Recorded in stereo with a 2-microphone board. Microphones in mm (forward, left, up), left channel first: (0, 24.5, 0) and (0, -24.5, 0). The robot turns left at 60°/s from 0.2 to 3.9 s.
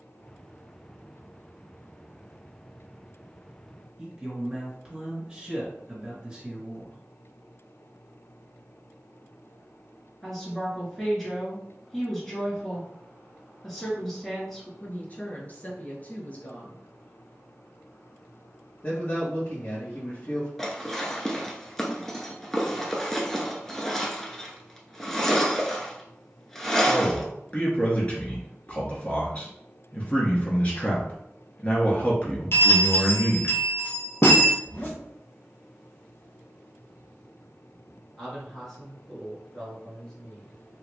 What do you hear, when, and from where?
4.0 s a man speaking: 20° right (ahead or behind), 1.7 m
10.2 s a woman speaking: 5° left (ahead or behind), 1.5 m
14.8 s a woman speaking: 35° left (ahead or behind), 1.4 m
18.8 s a man speaking: 30° left (ahead or behind), 2.0 m
20.6 s dishes clattering: 10° left (ahead or behind), 0.8 m
26.9 s a man speaking: 30° left (ahead or behind), 1.4 m
32.5 s a bell: 55° left (ahead or behind), 1.0 m
34.6 s a zipper: 30° left (ahead or behind), 1.6 m
38.2 s a man speaking: 10° left (ahead or behind), 1.4 m